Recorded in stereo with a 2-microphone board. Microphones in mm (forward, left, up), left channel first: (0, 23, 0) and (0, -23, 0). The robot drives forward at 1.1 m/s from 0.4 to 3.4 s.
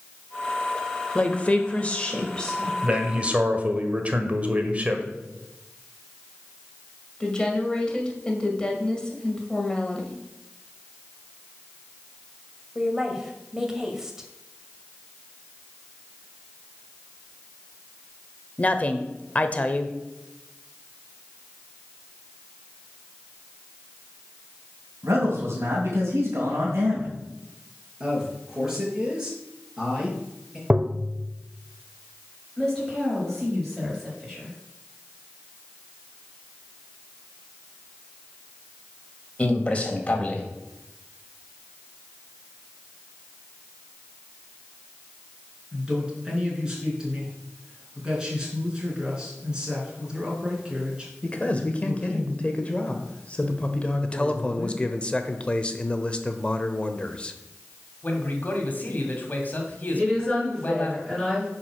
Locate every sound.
1.1 s a woman speaking: 25° left (ahead or behind), 1.1 m; by 2.7 s 15° left (ahead or behind), 1.5 m
2.8 s a man speaking: 25° right (ahead or behind), 1.7 m; by 5.0 s 30° right (ahead or behind), 1.4 m
7.2 s a woman speaking: 15° left (ahead or behind), 1.9 m
12.8 s a woman speaking: 10° right (ahead or behind), 1.8 m
18.6 s a woman speaking: 30° left (ahead or behind), 0.9 m
25.0 s a man speaking: 60° right (ahead or behind), 2.5 m
28.0 s a man speaking: 10° right (ahead or behind), 5 m
30.7 s tapping: 30° right (ahead or behind), 0.7 m
32.6 s a woman speaking: 10° left (ahead or behind), 5.5 m
39.4 s a man speaking: 25° left (ahead or behind), 2.0 m
45.7 s a man speaking: 15° right (ahead or behind), 4 m
51.2 s a man speaking: 25° left (ahead or behind), 1.4 m
54.0 s a man speaking: 20° left (ahead or behind), 0.8 m
58.0 s a man speaking: 35° left (ahead or behind), 2 m
60.0 s a woman speaking: 10° left (ahead or behind), 5 m